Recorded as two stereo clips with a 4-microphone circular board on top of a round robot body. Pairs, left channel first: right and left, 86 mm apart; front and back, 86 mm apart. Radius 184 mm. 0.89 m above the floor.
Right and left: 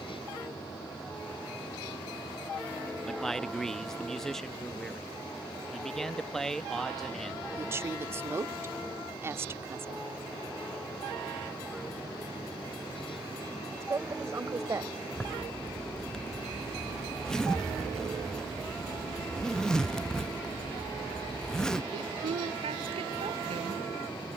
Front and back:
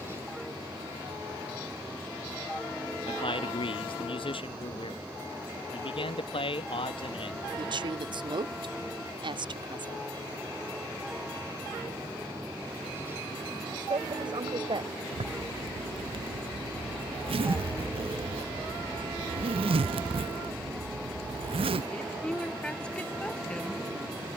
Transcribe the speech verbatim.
By degrees, the musician grew weary and began to play odds and ends. The tree that smoked? Asked Cousin. Straight from his uncle's death.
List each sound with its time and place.
3.0 s a man speaking: 5° right
7.5 s a woman speaking: 155° left
13.8 s a woman speaking: 150° left
15.1 s a zipper: 175° right
21.9 s a woman speaking: 80° left